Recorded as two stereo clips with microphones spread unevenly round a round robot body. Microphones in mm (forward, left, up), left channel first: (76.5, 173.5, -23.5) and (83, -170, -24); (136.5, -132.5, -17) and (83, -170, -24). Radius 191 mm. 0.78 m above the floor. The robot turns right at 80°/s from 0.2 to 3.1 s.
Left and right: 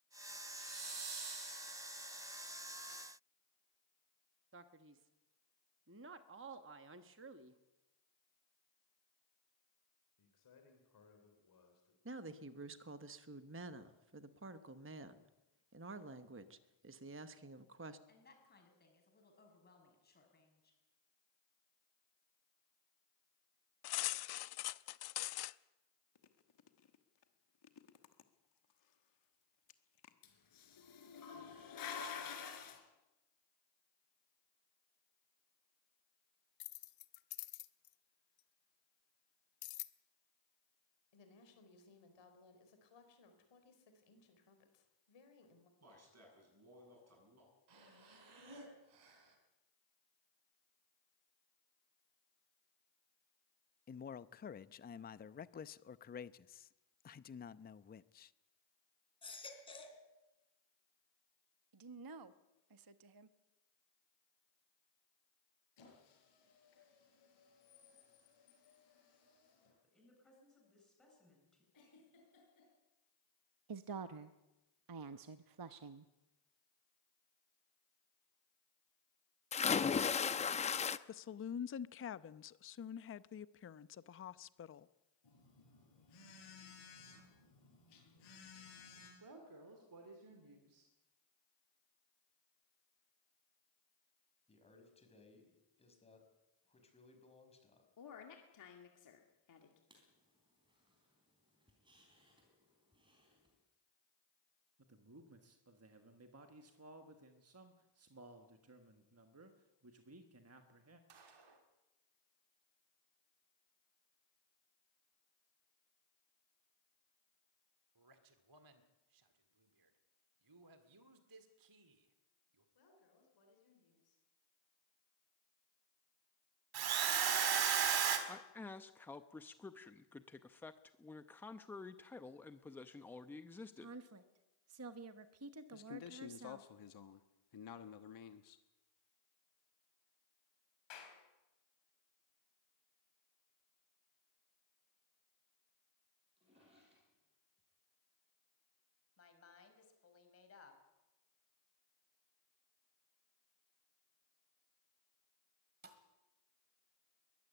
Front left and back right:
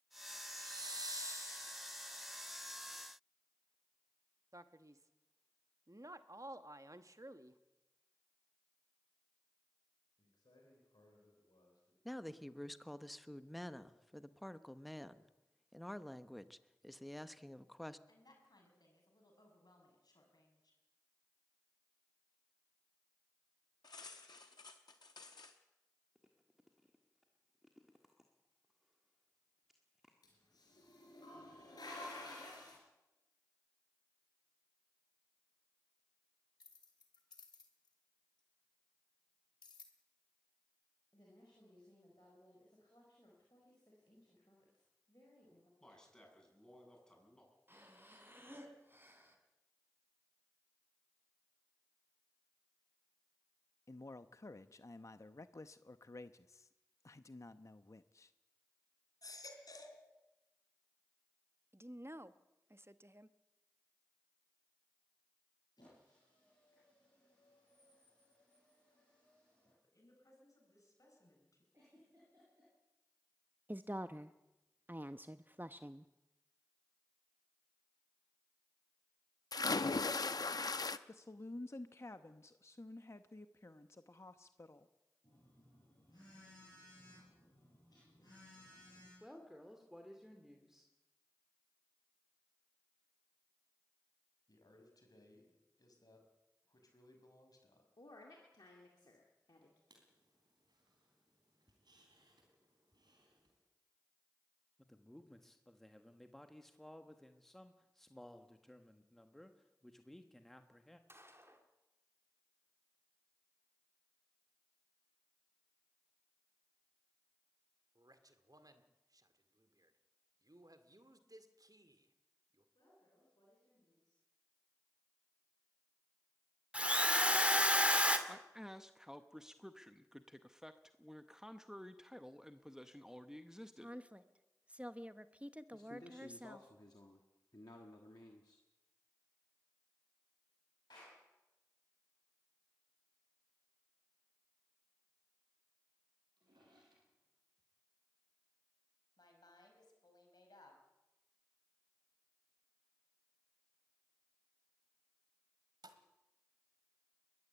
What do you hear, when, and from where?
0.5 s a hiss: 175° right, 5 m; by 1.8 s 70° right, 5 m
4.5 s a man speaking: 145° right, 0.9 m
10.2 s a man speaking: 65° left, 4 m
12.1 s a woman speaking: 65° right, 1.1 m
18.1 s a woman speaking: 30° left, 6 m
23.8 s cutlery clinking: 75° left, 0.6 m
26.1 s chewing: 130° left, 1.1 m
30.2 s a toilet flushing: 65° left, 3.5 m
36.6 s keys jangling: 65° left, 1.0 m
41.1 s a woman speaking: 105° left, 4 m
45.8 s a man speaking: 45° right, 8.5 m
47.7 s breathing: 85° right, 4 m
53.9 s a man speaking: 40° left, 0.6 m
59.2 s a baby crying: 15° left, 3 m
61.7 s a woman speaking: 105° right, 1.0 m
65.8 s a squeak: 95° left, 8 m
69.8 s a woman speaking: straight ahead, 8.5 m
71.7 s a giggle: 135° left, 7 m
73.7 s a woman speaking: 90° right, 0.7 m
79.5 s a splash: 20° left, 0.7 m
81.1 s a woman speaking: 65° left, 0.6 m
85.2 s a phone buzzing: 95° left, 9.5 m
89.2 s a woman speaking: 60° right, 3 m
94.5 s a man speaking: 20° left, 5.5 m
98.0 s a woman speaking: 60° left, 2.5 m
99.9 s writing: 165° right, 3.5 m
104.8 s a man speaking: 55° right, 1.5 m
111.1 s a gunshot: 100° right, 2.5 m
118.0 s a man speaking: 130° right, 1.9 m
122.8 s a woman speaking: 75° left, 8 m
126.7 s a drill: 75° right, 2.5 m
128.3 s a man speaking: 165° left, 0.5 m
133.8 s a woman speaking: 95° right, 1.2 m
135.7 s a man speaking: 75° left, 1.1 m
140.9 s a clap: 95° left, 5 m
146.4 s a drawer: 165° right, 5.5 m
149.2 s a woman speaking: 40° left, 4.5 m
155.8 s a thud: 155° right, 1.4 m